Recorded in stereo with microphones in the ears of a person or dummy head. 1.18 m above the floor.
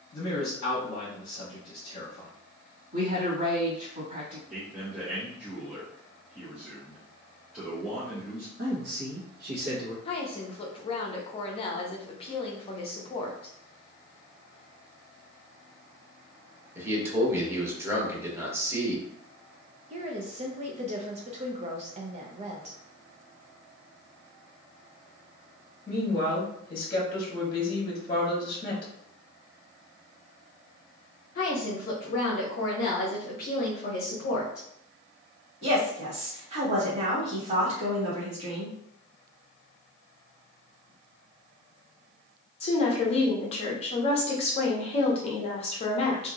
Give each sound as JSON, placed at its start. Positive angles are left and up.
{"t": 0.1, "sound": "a man speaking", "side_deg": 55, "distance_m": 0.9}
{"t": 2.9, "sound": "a woman speaking", "side_deg": -45, "distance_m": 1.8}
{"t": 4.5, "sound": "a man speaking", "side_deg": -5, "distance_m": 0.6}
{"t": 8.6, "sound": "a man speaking", "side_deg": -50, "distance_m": 0.9}
{"t": 10.1, "sound": "a woman speaking", "side_deg": 35, "distance_m": 0.6}
{"t": 16.8, "sound": "a man speaking", "side_deg": -15, "distance_m": 1.1}
{"t": 19.9, "sound": "a woman speaking", "side_deg": -35, "distance_m": 0.6}
{"t": 25.9, "sound": "a woman speaking", "side_deg": 30, "distance_m": 0.9}
{"t": 31.4, "sound": "a woman speaking", "side_deg": 55, "distance_m": 0.8}
{"t": 35.6, "sound": "a woman speaking", "side_deg": -40, "distance_m": 1.6}
{"t": 42.6, "sound": "a woman speaking", "side_deg": 40, "distance_m": 0.7}